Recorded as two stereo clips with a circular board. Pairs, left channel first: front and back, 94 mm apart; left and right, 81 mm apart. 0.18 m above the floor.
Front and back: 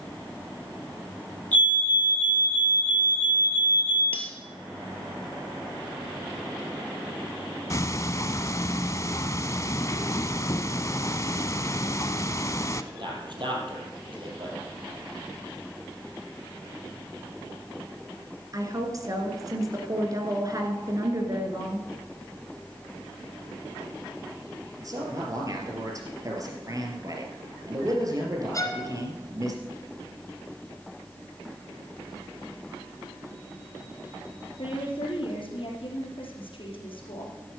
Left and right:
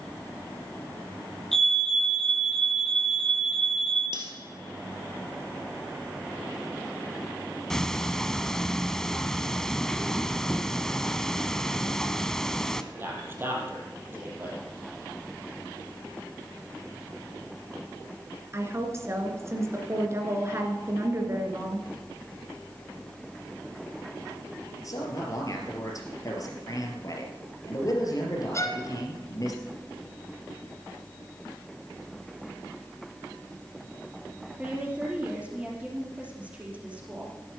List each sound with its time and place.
1.5 s a fire alarm: 20° left, 2 m
4.1 s cutlery clinking: 75° right, 2 m
7.7 s ticking: 10° left, 0.6 m
12.9 s a man speaking: 150° right, 4.5 m
18.5 s a woman speaking: 140° right, 2.5 m
24.8 s a man speaking: 130° left, 3.5 m
28.5 s a violin: 45° left, 1.9 m
34.6 s a woman speaking: 15° right, 4 m